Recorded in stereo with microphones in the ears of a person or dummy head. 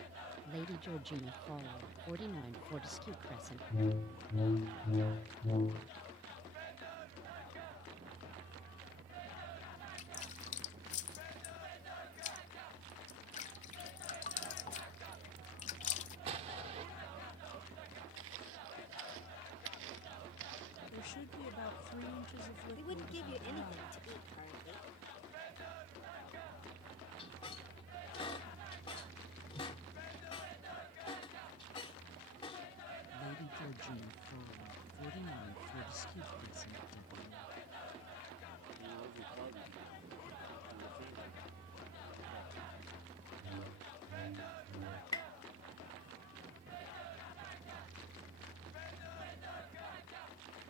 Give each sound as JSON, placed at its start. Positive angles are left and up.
{"t": 0.5, "sound": "a woman speaking", "side_deg": -5}
{"t": 3.7, "sound": "a whoosh", "side_deg": 30}
{"t": 10.0, "sound": "dripping", "side_deg": 40}
{"t": 16.3, "sound": "an explosion", "side_deg": -40}
{"t": 18.2, "sound": "footsteps", "side_deg": -75}
{"t": 20.9, "sound": "a woman speaking", "side_deg": 65}
{"t": 22.8, "sound": "a woman speaking", "side_deg": 40}
{"t": 27.2, "sound": "a squeak", "side_deg": 30}
{"t": 33.1, "sound": "a woman speaking", "side_deg": 75}
{"t": 38.8, "sound": "a man speaking", "side_deg": -85}
{"t": 43.4, "sound": "a whoosh", "side_deg": -80}
{"t": 45.1, "sound": "tapping", "side_deg": 20}